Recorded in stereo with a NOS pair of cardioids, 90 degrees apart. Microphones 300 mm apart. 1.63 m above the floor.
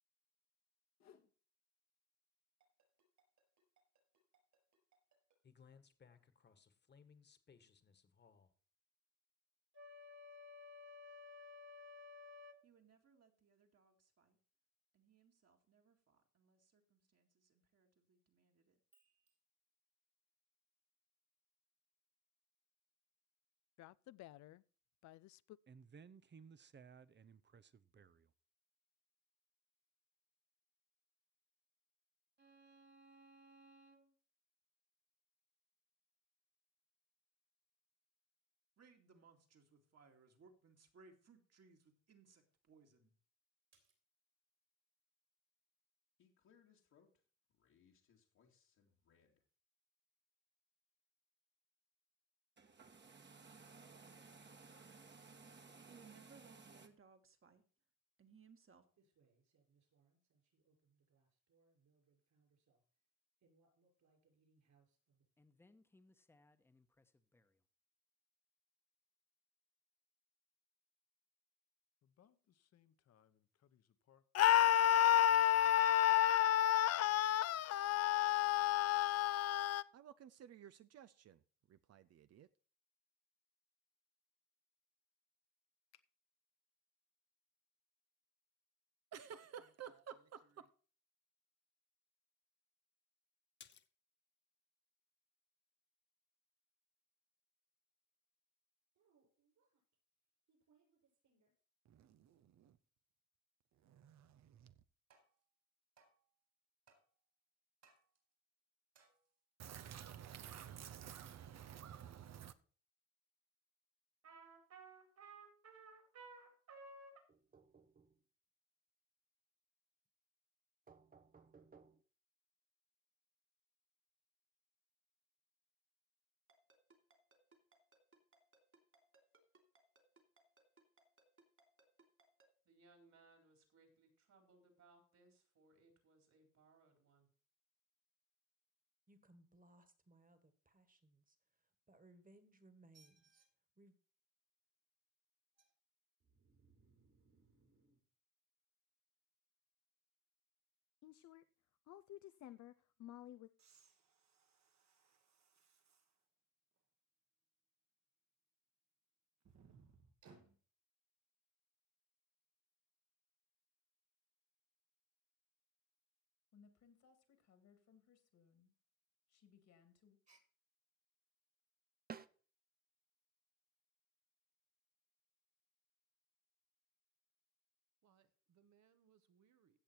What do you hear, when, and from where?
1.0 s a whoosh: 65° left, 1.6 m
2.6 s a ringtone: 70° right, 6.5 m
5.4 s a man speaking: 35° left, 1.6 m
9.7 s a flute: 60° right, 2.5 m
12.6 s a woman speaking: 55° right, 2.5 m
18.9 s a chime: 70° right, 4 m
23.8 s a woman speaking: 70° left, 0.5 m
25.7 s a man speaking: 40° right, 0.7 m
32.4 s a violin: 40° right, 2 m
38.8 s a man speaking: 55° right, 2.5 m
43.7 s a splash: 65° right, 3.5 m
46.2 s a man speaking: 70° left, 2.5 m
52.6 s a hair dryer: 35° right, 1.4 m
55.9 s a woman speaking: 45° right, 1.7 m
59.0 s a man speaking: 70° right, 6 m
65.4 s a man speaking: 10° left, 1.1 m
72.0 s a man speaking: 55° left, 1.3 m
74.3 s a scream: 55° left, 0.6 m
79.9 s a man speaking: 55° right, 0.5 m
85.9 s a finger snap: 65° left, 0.9 m
89.1 s a giggle: 55° right, 0.8 m
93.6 s a splash: 35° left, 1.0 m
99.0 s a woman speaking: 70° right, 6 m
101.8 s a zipper: 65° right, 0.7 m
105.1 s tapping: 65° right, 4 m
109.6 s a bird: 60° right, 0.7 m
114.2 s a trumpet: 70° right, 4.5 m
117.3 s knocking: 30° right, 0.8 m
126.5 s a ringtone: 50° right, 2.5 m
132.7 s a woman speaking: 65° right, 4 m
139.1 s a woman speaking: 30° right, 1.7 m
142.9 s a squeak: 60° right, 3 m
146.2 s snoring: 65° right, 3.5 m
151.0 s a woman speaking: 70° left, 0.7 m
153.6 s breathing: 65° right, 1.7 m
160.2 s a door slam: 70° right, 6 m
166.5 s a woman speaking: 65° left, 3 m
170.3 s a gasp: 25° right, 1.7 m
172.1 s a snare drum: 30° right, 0.6 m
178.0 s a woman speaking: 70° right, 1.2 m